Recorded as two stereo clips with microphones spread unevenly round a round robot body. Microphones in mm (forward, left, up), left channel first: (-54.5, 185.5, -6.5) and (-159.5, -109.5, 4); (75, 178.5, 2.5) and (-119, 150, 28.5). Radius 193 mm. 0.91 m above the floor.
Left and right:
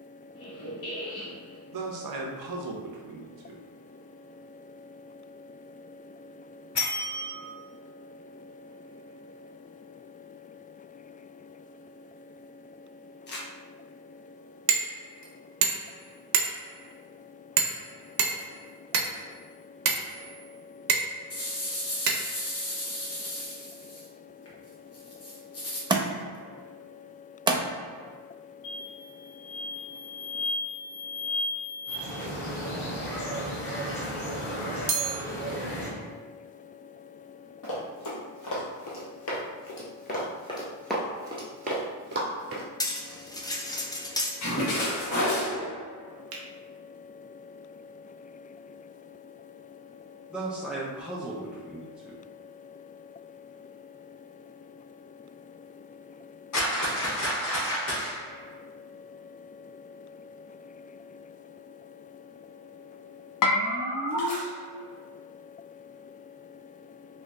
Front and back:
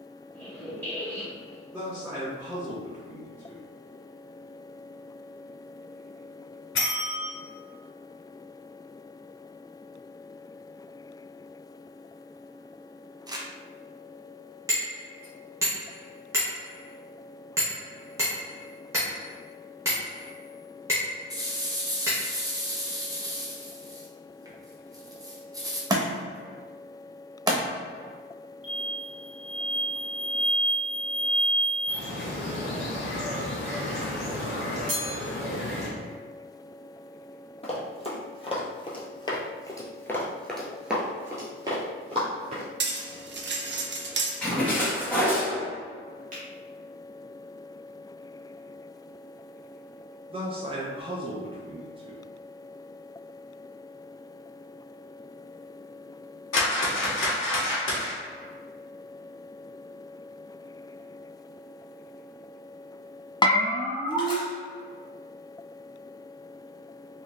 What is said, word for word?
Thus, I am puzzled between the two. Thus, I am puzzled between the two.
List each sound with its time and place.
0.3 s a squeak: 90° left, 2.0 m
1.7 s a man speaking: 85° right, 0.5 m
6.8 s a bell: 15° left, 1.8 m
13.3 s crumpling: 115° left, 0.8 m
14.7 s hammering: 90° right, 0.6 m
21.3 s a rattle: 110° left, 1.2 m
25.9 s a thud: 165° right, 0.7 m
28.6 s an explosion: 70° left, 1.5 m
31.9 s a bird: 25° left, 1.6 m
34.9 s a chime: 125° right, 0.8 m
37.6 s running footsteps: 70° left, 1.9 m; by 42.7 s 130° right, 1.3 m
42.8 s cutlery clinking: 150° left, 0.6 m
44.4 s a splash: 85° left, 1.7 m
46.3 s a finger snap: 125° right, 0.7 m
50.3 s a man speaking: 165° left, 0.5 m
56.5 s a whoosh: 20° left, 1.0 m
63.4 s a bell: 80° left, 1.4 m